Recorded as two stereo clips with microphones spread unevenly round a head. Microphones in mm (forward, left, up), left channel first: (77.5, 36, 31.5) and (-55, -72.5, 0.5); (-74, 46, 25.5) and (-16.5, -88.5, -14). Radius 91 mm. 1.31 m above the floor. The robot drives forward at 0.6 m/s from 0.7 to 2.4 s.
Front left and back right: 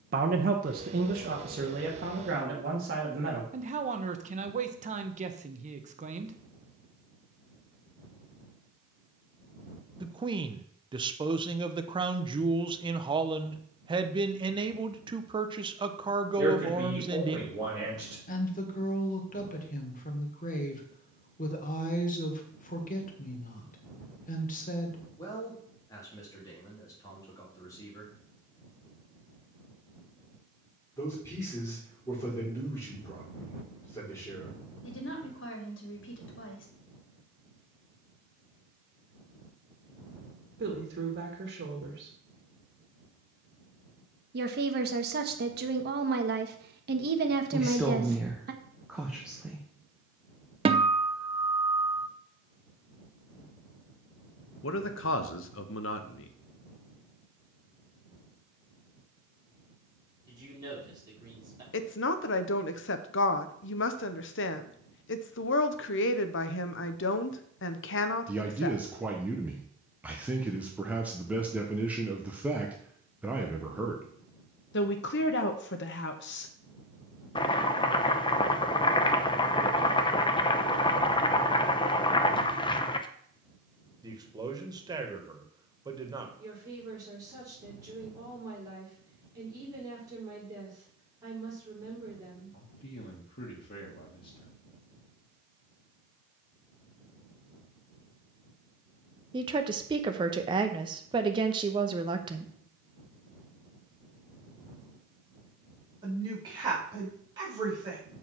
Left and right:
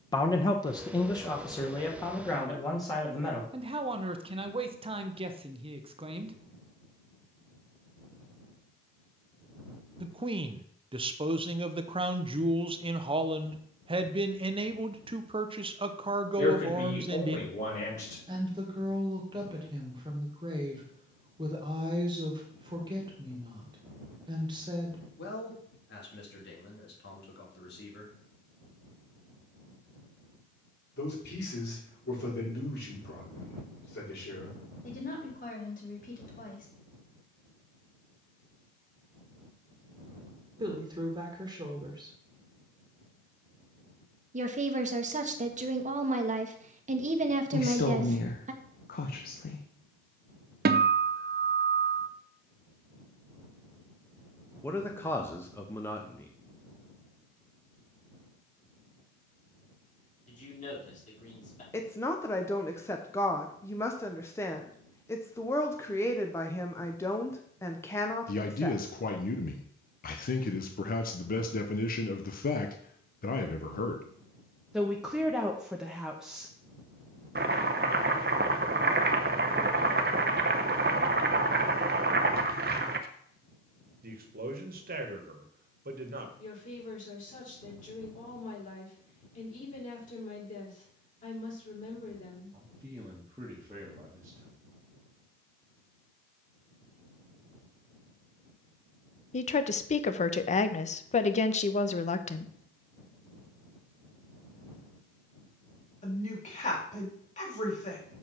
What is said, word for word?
Bound and helpless, the English officer lay upon the ground at one side of the meadow. "And how on earth can I waste time guessing?" he exclaimed. The Queen, disposing of the crown jewels in Holland, had been enabled to purchase a cargo There of could arms be and only in- one answer. And the girl looked up at him from the grave with eyes of forget-me-not, and said, "Well?" asked Mister Damon as Tom took up the receiver. "Those pieces were for the news you brought me," said the sheriff. We did not require him to repeat it twice. Billy threw back her shoulders. Your favors are such that during all my life, and even after we my stole death... near, I... cautiously. What are the causes of monotony? Did you notice the green speck? It's not that I don't accept God. You must understand. It's the world created by him I don't and cannot The accept. idea is quite new to me. I think it is perhaps the best definition of the fact that I have ever heard. Though we cleared out for the house. The explosion staggered her, but did not. Your favors are such that during all my life, and even after my death, I must remember them. I'm feeling pretty fair by this time. He tried to speak of her to Agnes, but again she was reluctant. A new cap and everything.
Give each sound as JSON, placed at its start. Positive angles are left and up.
{"t": 0.1, "sound": "a man speaking", "azimuth_deg": 175, "distance_m": 0.8}
{"t": 3.5, "sound": "a man speaking", "azimuth_deg": -105, "distance_m": 1.1}
{"t": 10.0, "sound": "a man speaking", "azimuth_deg": -95, "distance_m": 0.8}
{"t": 16.4, "sound": "a man speaking", "azimuth_deg": 150, "distance_m": 3.0}
{"t": 18.3, "sound": "a woman speaking", "azimuth_deg": -5, "distance_m": 1.6}
{"t": 25.2, "sound": "a man speaking", "azimuth_deg": 115, "distance_m": 2.5}
{"t": 31.0, "sound": "a man speaking", "azimuth_deg": 115, "distance_m": 4.5}
{"t": 34.8, "sound": "a woman speaking", "azimuth_deg": 65, "distance_m": 2.5}
{"t": 40.6, "sound": "a woman speaking", "azimuth_deg": -120, "distance_m": 2.0}
{"t": 44.3, "sound": "a woman speaking", "azimuth_deg": -110, "distance_m": 1.3}
{"t": 47.5, "sound": "a woman speaking", "azimuth_deg": 135, "distance_m": 0.9}
{"t": 50.6, "sound": "a guitar", "azimuth_deg": -80, "distance_m": 0.6}
{"t": 54.6, "sound": "a man speaking", "azimuth_deg": 35, "distance_m": 0.9}
{"t": 60.3, "sound": "a man speaking", "azimuth_deg": 150, "distance_m": 4.0}
{"t": 61.7, "sound": "a woman speaking", "azimuth_deg": 30, "distance_m": 0.8}
{"t": 68.3, "sound": "a man speaking", "azimuth_deg": 140, "distance_m": 0.9}
{"t": 74.7, "sound": "a woman speaking", "azimuth_deg": 25, "distance_m": 0.8}
{"t": 77.3, "sound": "chopping", "azimuth_deg": -25, "distance_m": 0.7}
{"t": 84.0, "sound": "a man speaking", "azimuth_deg": -75, "distance_m": 1.5}
{"t": 86.4, "sound": "a woman speaking", "azimuth_deg": 150, "distance_m": 4.5}
{"t": 92.5, "sound": "a man speaking", "azimuth_deg": 5, "distance_m": 1.4}
{"t": 99.3, "sound": "a woman speaking", "azimuth_deg": 150, "distance_m": 0.8}
{"t": 106.0, "sound": "a woman speaking", "azimuth_deg": 150, "distance_m": 4.0}